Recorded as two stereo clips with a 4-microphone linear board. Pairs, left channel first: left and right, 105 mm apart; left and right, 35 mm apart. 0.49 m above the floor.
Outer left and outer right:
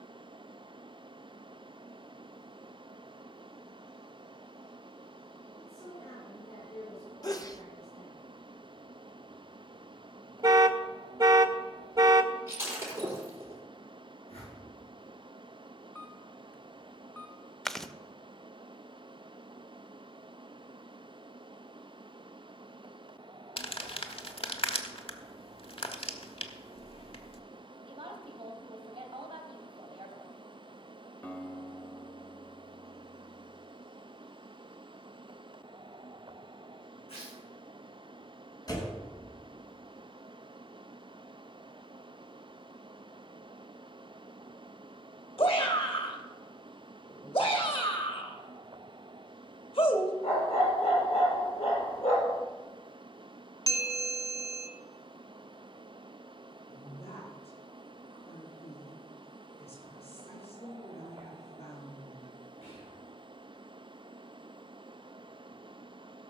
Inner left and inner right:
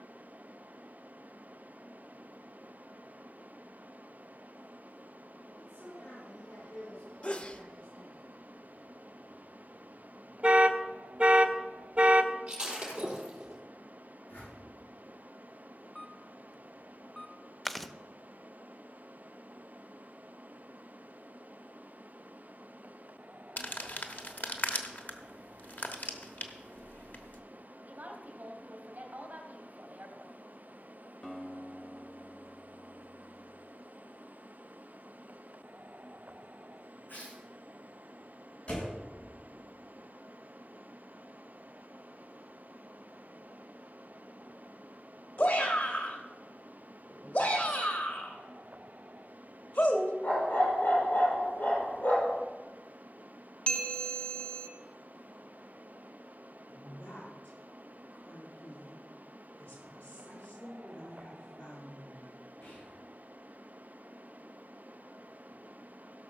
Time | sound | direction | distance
5.5 | a woman speaking | 85° left | 6 m
7.2 | a sneeze | 35° left (ahead or behind) | 0.9 m
10.4 | an alarm | 40° right (ahead or behind) | 1.1 m
12.5 | breaking glass | 20° right (ahead or behind) | 4.5 m
14.3 | a whoosh | 75° left (ahead or behind) | 6.5 m
15.9 | a camera shutter | 20° left (ahead or behind) | 1.3 m
17.6 | chewing | 5° left (ahead or behind) | 0.5 m
23.6 | crumpling | 60° left (ahead or behind) | 1.2 m
27.9 | a woman speaking | 55° right (ahead or behind) | 2.5 m
31.2 | a guitar | 15° left (ahead or behind) | 1.3 m
37.1 | tearing paper | 70° left (ahead or behind) | 7 m
38.7 | a door slam | 35° left (ahead or behind) | 3.5 m
45.4 | a shout | 60° left (ahead or behind) | 2.5 m
50.2 | a dog barking | 85° left | 4.5 m
53.7 | a bell | 35° left (ahead or behind) | 1.3 m
56.7 | a woman speaking | 80° left | 5.5 m
62.6 | whispering | 80° left | 5.5 m